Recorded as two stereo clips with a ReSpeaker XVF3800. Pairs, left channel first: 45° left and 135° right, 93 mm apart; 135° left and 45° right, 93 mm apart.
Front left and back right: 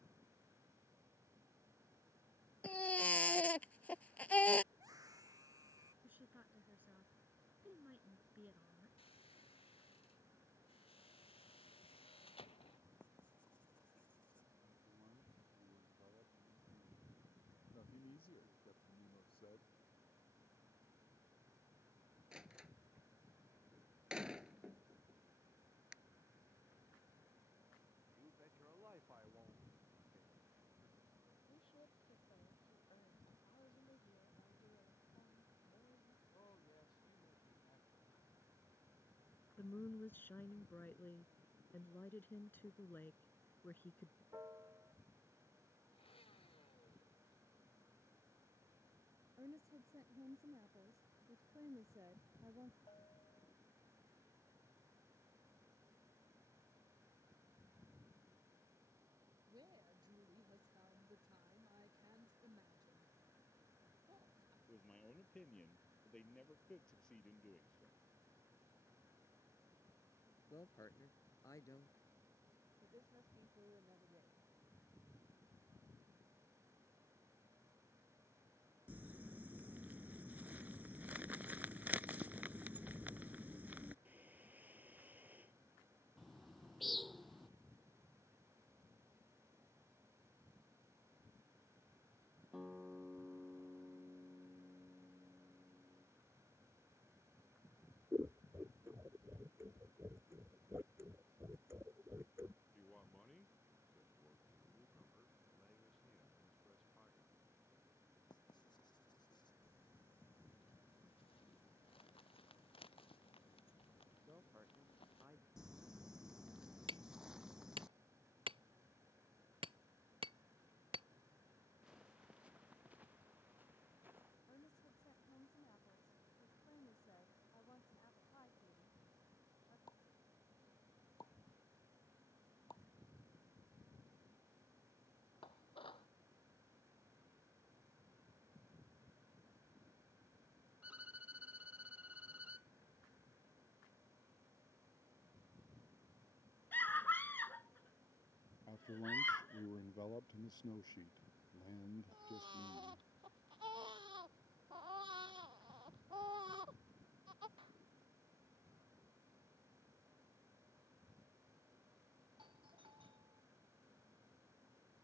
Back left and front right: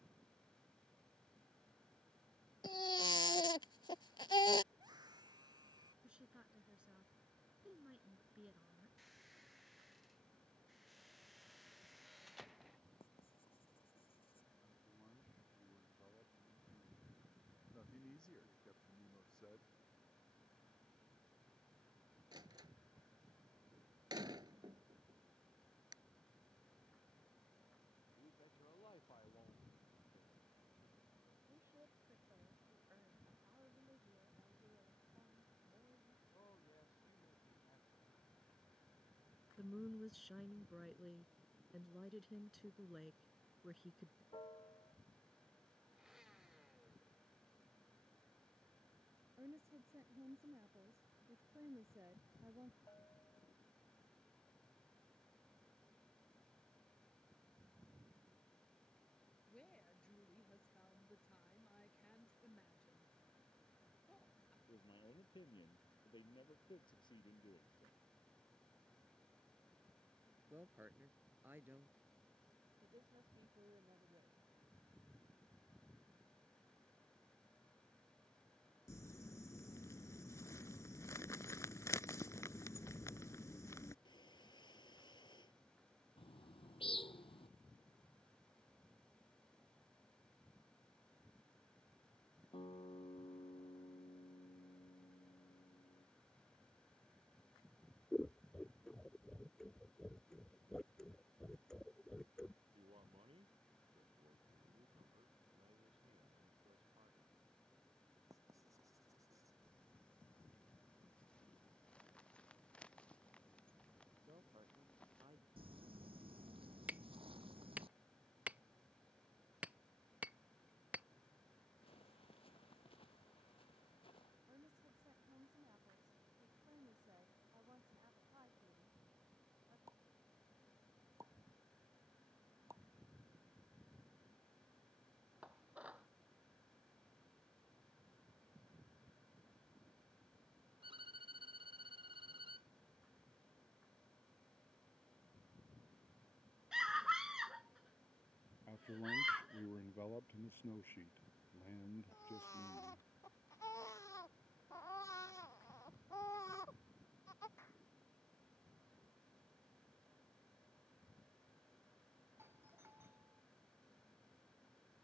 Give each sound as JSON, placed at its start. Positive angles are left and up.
{"t": 2.6, "sound": "a baby crying", "azimuth_deg": 115}
{"t": 4.7, "sound": "a scream", "azimuth_deg": -85}
{"t": 6.0, "sound": "a woman speaking", "azimuth_deg": -105}
{"t": 9.0, "sound": "a squeak", "azimuth_deg": 45}
{"t": 13.0, "sound": "writing", "azimuth_deg": 120}
{"t": 14.6, "sound": "a man speaking", "azimuth_deg": -145}
{"t": 17.7, "sound": "a man speaking", "azimuth_deg": 55}
{"t": 22.3, "sound": "a door slam", "azimuth_deg": -55}
{"t": 28.1, "sound": "a man speaking", "azimuth_deg": 160}
{"t": 31.5, "sound": "a woman speaking", "azimuth_deg": 20}
{"t": 36.3, "sound": "a man speaking", "azimuth_deg": 85}
{"t": 39.6, "sound": "a woman speaking", "azimuth_deg": 45}
{"t": 44.3, "sound": "a piano", "azimuth_deg": 165}
{"t": 45.9, "sound": "a blender", "azimuth_deg": 40}
{"t": 49.4, "sound": "a woman speaking", "azimuth_deg": -95}
{"t": 52.9, "sound": "a bell", "azimuth_deg": 75}
{"t": 59.5, "sound": "a woman speaking", "azimuth_deg": -150}
{"t": 64.7, "sound": "a man speaking", "azimuth_deg": 125}
{"t": 70.5, "sound": "a woman speaking", "azimuth_deg": 15}
{"t": 72.8, "sound": "a woman speaking", "azimuth_deg": -85}
{"t": 78.9, "sound": "crumpling", "azimuth_deg": 165}
{"t": 84.0, "sound": "breathing", "azimuth_deg": 155}
{"t": 86.2, "sound": "a bird", "azimuth_deg": 135}
{"t": 92.5, "sound": "a guitar", "azimuth_deg": 140}
{"t": 98.1, "sound": "scissors", "azimuth_deg": -150}
{"t": 102.7, "sound": "a man speaking", "azimuth_deg": -45}
{"t": 108.3, "sound": "writing", "azimuth_deg": 10}
{"t": 109.6, "sound": "crumpling", "azimuth_deg": 60}
{"t": 114.3, "sound": "a woman speaking", "azimuth_deg": -65}
{"t": 115.6, "sound": "crumpling", "azimuth_deg": -50}
{"t": 116.9, "sound": "hammering", "azimuth_deg": -120}
{"t": 121.8, "sound": "footsteps", "azimuth_deg": 145}
{"t": 124.5, "sound": "a woman speaking", "azimuth_deg": 0}
{"t": 129.9, "sound": "a pop", "azimuth_deg": 5}
{"t": 135.4, "sound": "dishes clattering", "azimuth_deg": 30}
{"t": 140.8, "sound": "a violin", "azimuth_deg": -60}
{"t": 146.7, "sound": "a scream", "azimuth_deg": 30}
{"t": 148.7, "sound": "a man speaking", "azimuth_deg": 75}
{"t": 152.1, "sound": "a baby crying", "azimuth_deg": -165}
{"t": 157.6, "sound": "a clap", "azimuth_deg": -160}
{"t": 162.4, "sound": "a doorbell", "azimuth_deg": -110}